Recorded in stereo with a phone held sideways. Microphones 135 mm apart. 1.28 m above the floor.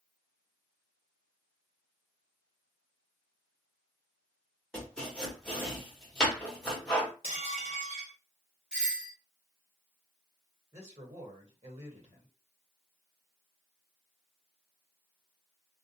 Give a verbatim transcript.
This reward eluded him.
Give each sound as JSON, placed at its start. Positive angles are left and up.
{"t": 4.7, "sound": "chopping", "side_deg": 5, "distance_m": 1.0}
{"t": 7.2, "sound": "dishes clattering", "side_deg": -50, "distance_m": 1.0}
{"t": 8.7, "sound": "a doorbell", "side_deg": -5, "distance_m": 0.8}
{"t": 10.7, "sound": "a man speaking", "side_deg": -50, "distance_m": 1.2}